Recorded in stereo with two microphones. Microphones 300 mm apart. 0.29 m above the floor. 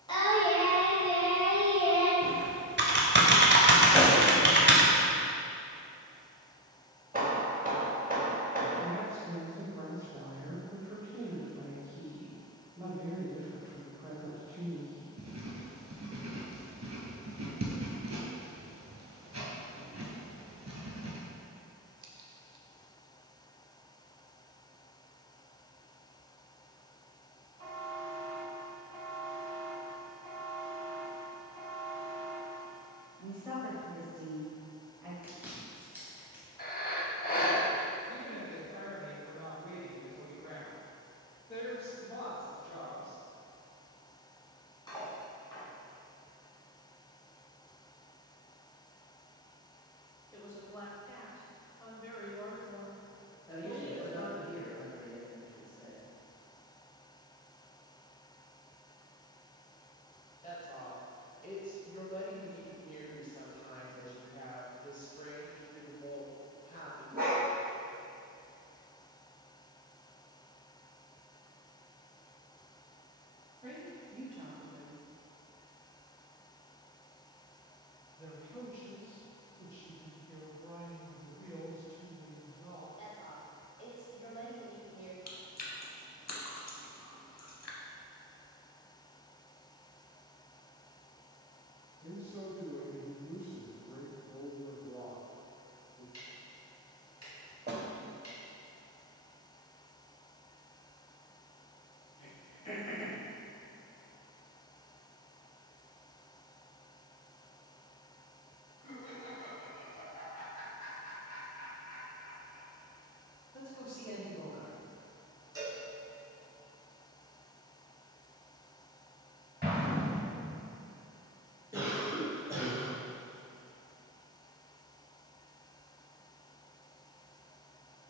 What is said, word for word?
Oh yeah, yeah, yeah. Cats tend to brace wire, which are tuned to play a key, not very different from the present tuning key. We suffered, Christine. I. Even at the academy, we're not waiting until we ramp. There's lots of jobs. It was a black cat. I'm very Ardmore. Alicia, Only we're it's not here, Andrea Ventress said. That's odd. It's your letting me near you sometimes that you have this strange, beautiful, happy. Frank, you talk to them. They're coaches, which should be here grinding the wheels to the exhaust. That's odd. It's you're letting me near. In so doing, he loosens a great boulder of rock, which Let's go see Andy Bogart.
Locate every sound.
0.1 s singing: 15° left (ahead or behind), 1.1 m
2.2 s typing on a keyboard: 35° right (ahead or behind), 0.6 m
3.9 s a thud: 5° left (ahead or behind), 0.7 m
7.1 s hammering: 30° right (ahead or behind), 0.6 m
8.8 s a woman speaking: 10° right (ahead or behind), 1.1 m
15.2 s writing: 65° right (ahead or behind), 0.8 m
22.0 s a crack: 75° right (ahead or behind), 0.5 m
27.6 s a buzzer: 60° right (ahead or behind), 1.0 m
33.2 s a woman speaking: 10° right (ahead or behind), 1.2 m
35.2 s chewing: 5° right (ahead or behind), 1.1 m
36.6 s breathing: 30° left (ahead or behind), 0.6 m
38.1 s a woman speaking: 20° left (ahead or behind), 1.4 m
44.9 s cutlery clinking: 15° left (ahead or behind), 1.3 m
50.3 s a woman speaking: 10° left (ahead or behind), 0.9 m
53.5 s a man speaking: 15° left (ahead or behind), 1.6 m
60.4 s a woman speaking: 25° left (ahead or behind), 1.1 m
67.1 s a dog barking: 30° right (ahead or behind), 1.7 m
73.6 s a woman speaking: 25° right (ahead or behind), 1.3 m
78.2 s a man speaking: 10° right (ahead or behind), 1.6 m
83.0 s a woman speaking: 20° left (ahead or behind), 1.1 m
85.3 s chewing: 60° left (ahead or behind), 0.6 m
92.0 s a man speaking: 5° right (ahead or behind), 1.1 m
96.1 s ticking: 55° left (ahead or behind), 1.6 m
97.7 s a door slam: 35° right (ahead or behind), 0.6 m
102.2 s throat clearing: 20° left (ahead or behind), 0.9 m
108.8 s laughter: 25° left (ahead or behind), 1.6 m
113.5 s a man speaking: 30° left (ahead or behind), 1.7 m
115.5 s a cowbell: 10° right (ahead or behind), 1.1 m
119.6 s an explosion: 30° right (ahead or behind), 1.5 m
121.7 s a cough: 10° right (ahead or behind), 1.5 m